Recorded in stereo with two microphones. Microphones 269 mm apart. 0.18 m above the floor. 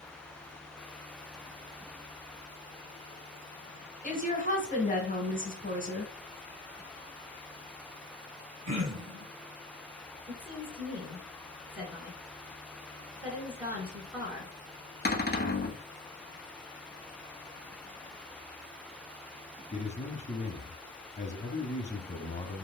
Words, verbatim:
Is your husband at home, Missus Poyser? It seems to me, said I, that it has gone too far. It is known to me, as every reason for the modern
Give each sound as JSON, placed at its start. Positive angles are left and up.
{"t": 4.0, "sound": "a woman speaking", "side_deg": 30, "distance_m": 1.4}
{"t": 8.7, "sound": "throat clearing", "side_deg": -75, "distance_m": 1.6}
{"t": 10.3, "sound": "a woman speaking", "side_deg": -5, "distance_m": 3.0}
{"t": 15.1, "sound": "a cupboard door", "side_deg": 35, "distance_m": 0.7}
{"t": 19.7, "sound": "a man speaking", "side_deg": 25, "distance_m": 1.0}